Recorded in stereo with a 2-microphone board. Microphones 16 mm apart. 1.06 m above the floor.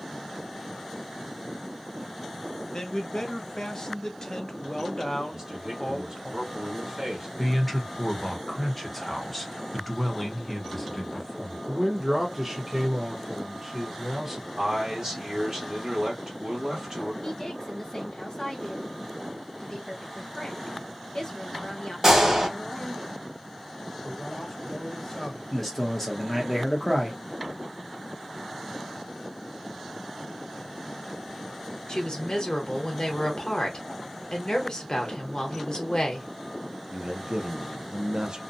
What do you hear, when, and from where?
2.7 s a man speaking: 35° left (ahead or behind), 0.7 m
5.3 s a man speaking: 45° right (ahead or behind), 1.6 m
7.4 s a man speaking: centre (ahead or behind), 0.9 m
11.7 s a man speaking: 15° right (ahead or behind), 0.9 m
14.6 s a man speaking: 45° right (ahead or behind), 1.3 m
17.2 s a woman speaking: 50° left (ahead or behind), 1.3 m
22.0 s a gunshot: 35° right (ahead or behind), 1.6 m
24.0 s a man speaking: 20° left (ahead or behind), 1.2 m
25.5 s a man speaking: 5° left (ahead or behind), 0.7 m
31.9 s a woman speaking: 45° left (ahead or behind), 1.1 m
36.9 s a man speaking: 55° right (ahead or behind), 0.5 m